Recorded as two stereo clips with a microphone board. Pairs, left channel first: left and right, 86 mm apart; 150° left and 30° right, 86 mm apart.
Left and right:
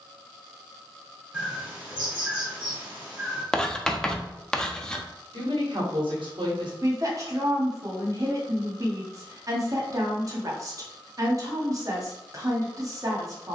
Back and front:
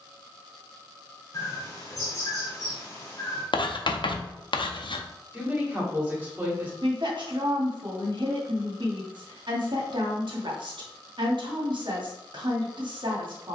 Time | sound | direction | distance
1.3 | a bird | 160° right | 1.8 m
3.5 | writing | 170° left | 0.5 m
5.3 | a woman speaking | 100° right | 1.9 m
6.8 | a woman speaking | 45° right | 1.4 m